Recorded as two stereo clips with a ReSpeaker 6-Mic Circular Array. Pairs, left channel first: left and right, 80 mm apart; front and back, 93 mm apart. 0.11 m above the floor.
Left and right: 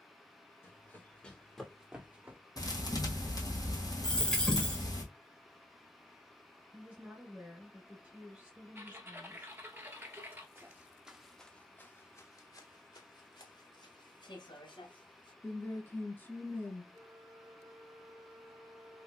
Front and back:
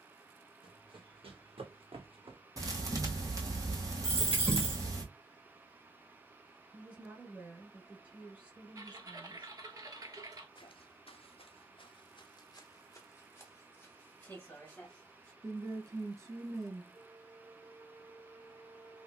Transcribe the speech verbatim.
He was not aware that the tears stood in his eyes. Seis horas. Ainda tem um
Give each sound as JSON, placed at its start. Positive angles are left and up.
{"t": 0.6, "sound": "running footsteps", "azimuth_deg": 155, "distance_m": 1.8}
{"t": 2.6, "sound": "a thud", "azimuth_deg": 130, "distance_m": 1.8}
{"t": 4.0, "sound": "a dropped coin", "azimuth_deg": 175, "distance_m": 1.5}
{"t": 6.7, "sound": "a woman speaking", "azimuth_deg": -135, "distance_m": 1.6}
{"t": 8.8, "sound": "typing on a keyboard", "azimuth_deg": -145, "distance_m": 0.9}
{"t": 10.6, "sound": "footsteps", "azimuth_deg": -25, "distance_m": 0.8}
{"t": 15.4, "sound": "a woman speaking", "azimuth_deg": 140, "distance_m": 1.4}
{"t": 16.9, "sound": "a flute", "azimuth_deg": -145, "distance_m": 1.1}